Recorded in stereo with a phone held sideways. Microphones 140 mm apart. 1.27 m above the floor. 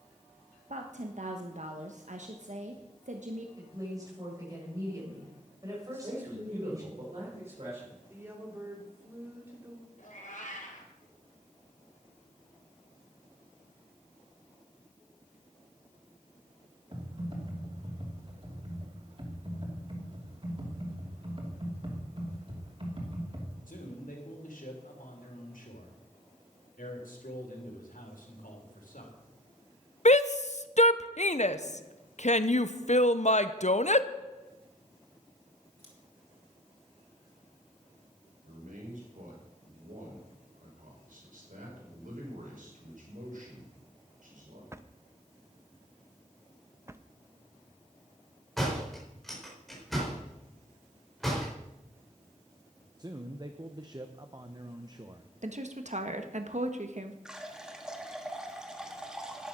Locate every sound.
0.7 s a woman speaking: 60° right (ahead or behind), 1.1 m
3.6 s a woman speaking: 25° right (ahead or behind), 6 m
5.9 s a man speaking: 50° right (ahead or behind), 4.5 m
8.1 s a woman speaking: 15° right (ahead or behind), 3 m
10.0 s a cat meowing: 70° left (ahead or behind), 3 m
16.9 s typing on a keyboard: 40° right (ahead or behind), 2.5 m
23.7 s a man speaking: 85° left, 3.5 m
30.1 s a shout: 60° left (ahead or behind), 0.7 m
35.8 s scissors: 50° right (ahead or behind), 3 m
38.4 s a man speaking: 75° right (ahead or behind), 5 m
44.7 s a drawer: 20° right (ahead or behind), 0.5 m
48.6 s a door slam: centre (ahead or behind), 4.5 m
53.0 s a man speaking: 30° right (ahead or behind), 0.7 m
55.4 s a woman speaking: 60° right (ahead or behind), 1.3 m
57.2 s a running tap: 5° right (ahead or behind), 1.5 m